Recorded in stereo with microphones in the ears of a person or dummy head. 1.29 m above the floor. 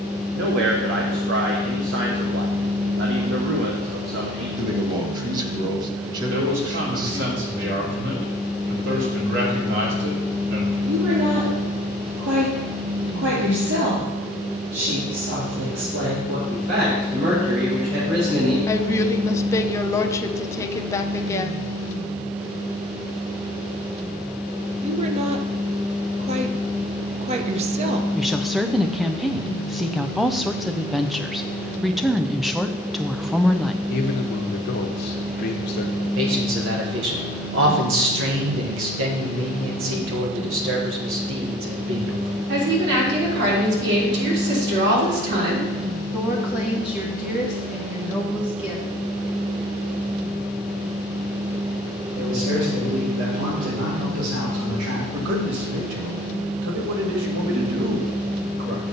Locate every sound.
0.3 s a man speaking: 80° right, 1.2 m
4.6 s a man speaking: 25° right (ahead or behind), 1.6 m
6.3 s a man speaking: 80° right, 3 m
10.9 s a woman speaking: 80° right, 3 m
16.5 s a man speaking: 65° right (ahead or behind), 4 m
18.7 s a woman speaking: 15° left (ahead or behind), 0.8 m
24.8 s a woman speaking: 40° right (ahead or behind), 1.0 m
28.1 s a woman speaking: centre (ahead or behind), 0.5 m
33.9 s a man speaking: 50° left (ahead or behind), 1.1 m
36.2 s a man speaking: 75° right (ahead or behind), 1.5 m
42.5 s a woman speaking: 70° right (ahead or behind), 3 m
46.1 s a woman speaking: 10° right (ahead or behind), 1.8 m
52.1 s a man speaking: 80° right, 4.5 m
55.1 s a man speaking: 75° right (ahead or behind), 2 m